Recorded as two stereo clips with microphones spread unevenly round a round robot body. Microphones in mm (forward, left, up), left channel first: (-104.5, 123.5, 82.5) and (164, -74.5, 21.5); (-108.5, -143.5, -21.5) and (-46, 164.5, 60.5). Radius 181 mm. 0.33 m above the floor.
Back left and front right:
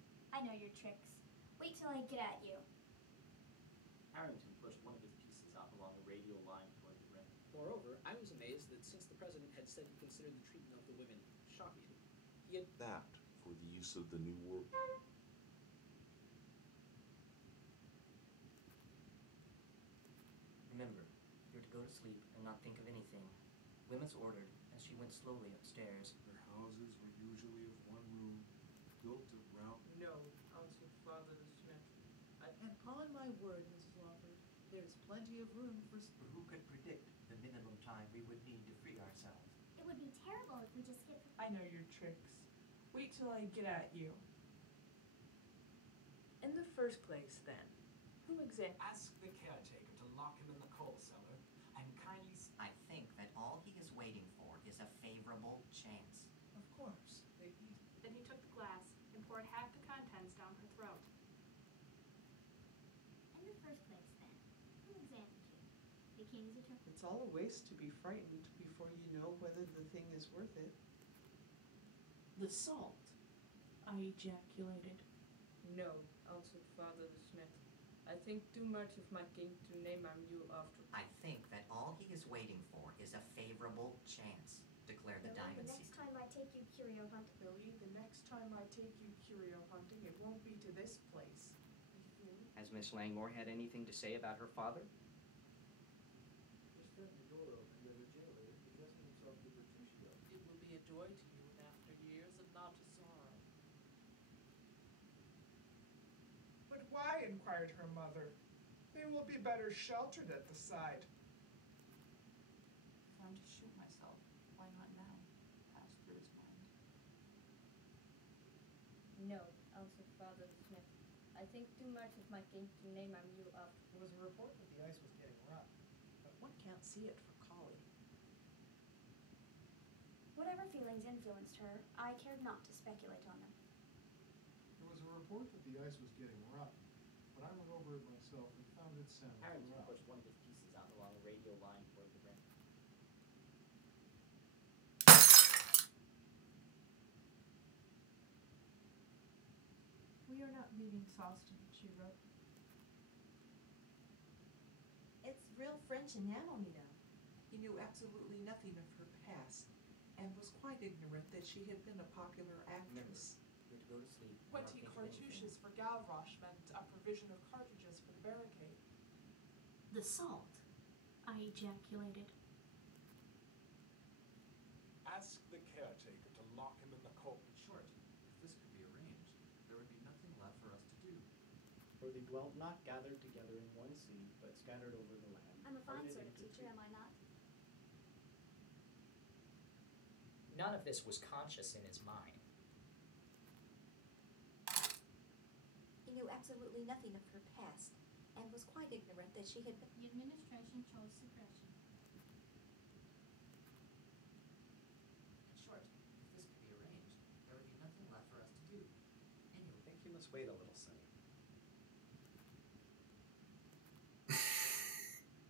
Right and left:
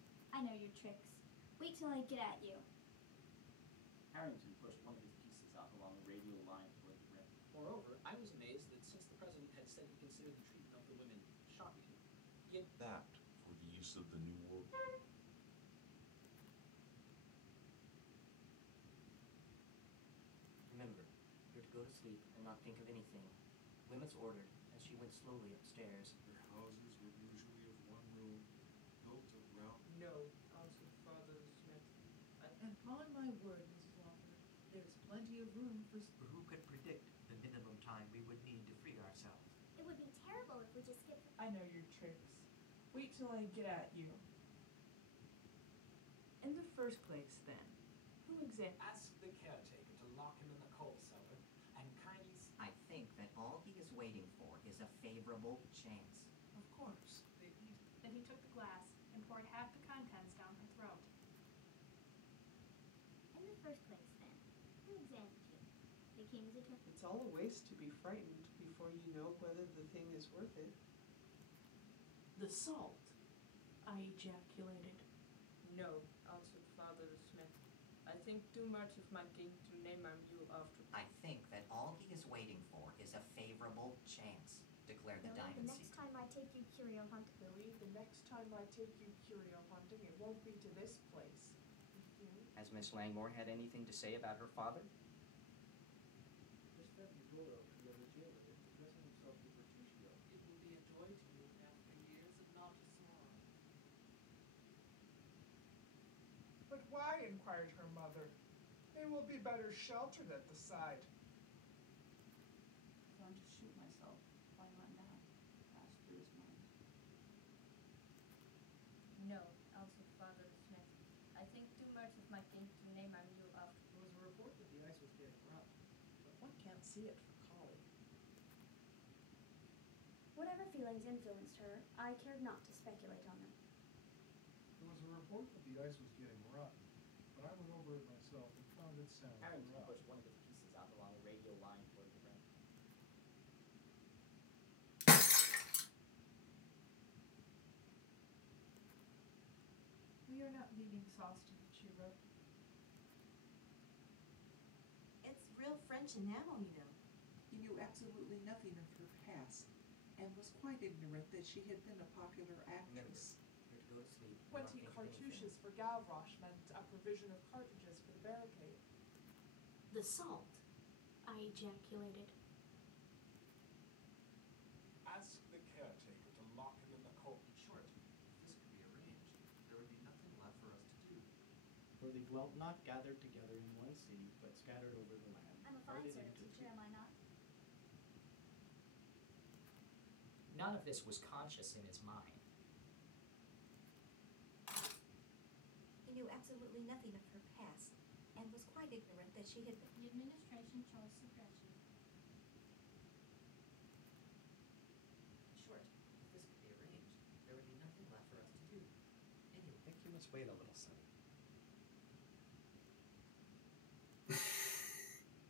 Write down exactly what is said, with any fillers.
I know your tricks. Wait till I get at you. Harrington pushed one of his pieces up along the radial line toward the rim. Moreover, I was amazed that since the president had said he considered the treatment of the women shocking, he had that for the use of the New World. Remember, you're to go to sleep and not think of anything. Wemyss ordered, as she went slowly upstairs. Their houses were usually of one room, built around... No, honestly, Father Smith. I... And upon my word, Missus Lawford, there is plenty of room for... Who could predict the minimum time we would need to free ourselves? It would be terrible if we just get... I know your tricks. Wait till I get at you. In the first place, then, who exam... Ask the caretaker to lock him in the coal cellar, and kindly... I think that all he is waiting for is a favorable chance. Of course. They... Then he took the glass and poured half the contents down her throat. In the first place, then, who examined you? The king's attorney? It's all a waste to be frightened before you know whether the thing is worth it. The salt, I ejaculated. No, answered Father Smith. I think too much of my king to name my mule after. I think that all he is waiting for is a favorable chance, declared the Lily, diamond the next seeker. time I take you curio hunting. Lily, the next time I take you curio hunting, it won't be to this place. Has Miss Langmore had anything to say about her father? Just read the door of the other jailer, addressing himself to Bertuccio. It will be a joy to you after years of not a sorrow. But why? Inquired her mother. They will be better sheltered at the side. If I'm to shoot myself, why not now? Passed through his mind. No, answered Father Smith. I think too much of my king to name my mule after. There was a report that the ice was getting rough, but one can't see it for Collie. Whatever feelings influenced her, I cared not to speculate on them. There was a report that the ice was getting rotten, but I went over it myself and found it sound. Harrington pushed one of his pieces out along a radial line toward the rim. We are not leaving Sawston, she wrote. It's real French enamel, you know. He knew absolutely nothing of her past, and was quite ignorant that she had been a popular actress. Remember, you're to go to sleep. Twenty cartouches for Gavroche meant a provision of cartridges for the barricade. The salt, I ejaculated. Ask the caretaker to lock him in the coal. In short, if this could be arranged, there would be nothing left for us to do. For they dwelt not gathered together in one city, but scattered over the land. I'm a fine sort of teacher, am I not? None of this was conscious in his mind. He knew absolutely nothing of her past, and was quite ignorant that she had been... The administration chose suppression. In short, if this could be arranged, there would be nothing left for us to do. Anyway, I think you must wait a little, Sonny.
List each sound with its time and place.
0.3 s a woman speaking: 35° right, 2 m; by 2.7 s 65° right, 3 m
4.1 s a man speaking: 65° right, 3 m
7.5 s a man speaking: 85° left, 0.9 m
12.8 s a man speaking: 55° left, 0.9 m
14.7 s a flute: 55° right, 1.5 m
20.7 s a man speaking: straight ahead, 1.7 m
26.2 s a man speaking: 70° right, 2 m
29.9 s a woman speaking: 55° right, 3 m
32.6 s a woman speaking: 25° left, 1.7 m
36.2 s a man speaking: 115° right, 2.5 m
39.8 s a woman speaking: 70° right, 2.5 m
41.4 s a woman speaking: 5° right, 1.3 m
46.4 s a woman speaking: 100° left, 1.0 m
48.8 s a man speaking: 10° right, 2.5 m
52.6 s a man speaking: straight ahead, 2.5 m
56.5 s a man speaking: 105° right, 2.5 m
58.0 s a woman speaking: 60° right, 3.5 m
63.3 s a woman speaking: 70° right, 3 m
66.9 s a woman speaking: 55° right, 1.5 m
72.4 s a woman speaking: 90° right, 2 m
75.6 s a woman speaking: 80° right, 1.3 m
80.9 s a man speaking: 65° right, 2 m
85.2 s a woman speaking: 155° right, 1.5 m
87.4 s a woman speaking: 40° right, 1.8 m
92.6 s a man speaking: 110° right, 0.9 m
96.8 s a man speaking: 85° right, 2 m
100.3 s a woman speaking: 15° left, 1.5 m
106.7 s a woman speaking: 10° right, 1.6 m
113.1 s a woman speaking: 10° right, 2 m
119.2 s a woman speaking: 115° right, 2 m
123.9 s a man speaking: 10° left, 1.8 m
126.4 s a woman speaking: 50° right, 1.3 m
130.4 s a woman speaking: 30° right, 1.6 m
134.8 s a man speaking: 50° right, 3 m
139.4 s a man speaking: 130° right, 1.2 m
145.0 s breaking glass: 30° right, 0.6 m
150.3 s a woman speaking: 60° right, 3.5 m
155.2 s a woman speaking: 110° right, 2 m
157.5 s a woman speaking: 55° right, 2.5 m
162.9 s a man speaking: 90° right, 1.2 m
164.5 s a woman speaking: 30° right, 1.6 m
169.9 s a woman speaking: 65° right, 3.5 m
175.1 s a man speaking: 5° left, 1.3 m
177.4 s a man speaking: 75° right, 3 m
182.0 s a man speaking: 105° right, 1.8 m
185.6 s a woman speaking: 55° left, 1.2 m
190.5 s a man speaking: 90° left, 1.1 m
194.7 s a camera shutter: 20° right, 0.8 m
196.1 s a woman speaking: 10° left, 1.3 m
199.9 s a woman speaking: 75° right, 3 m
205.5 s a man speaking: 65° right, 3.5 m
209.9 s a man speaking: 125° right, 1.5 m
214.3 s breathing: 30° right, 1.1 m